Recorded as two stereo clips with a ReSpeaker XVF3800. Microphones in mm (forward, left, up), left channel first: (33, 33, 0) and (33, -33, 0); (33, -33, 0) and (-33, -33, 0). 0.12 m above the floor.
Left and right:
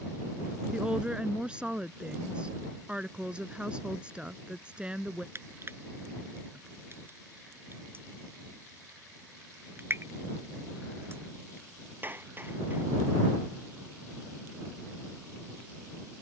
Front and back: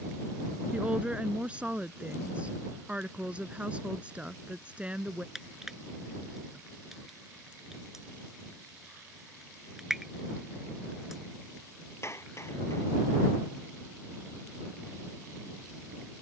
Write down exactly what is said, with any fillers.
The older and more solid things, articles of household stuff that stand the weight.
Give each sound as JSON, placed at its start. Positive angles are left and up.
{"t": 0.7, "sound": "a woman speaking", "azimuth_deg": -140}
{"t": 5.3, "sound": "crushing", "azimuth_deg": -100}
{"t": 12.0, "sound": "a clap", "azimuth_deg": -35}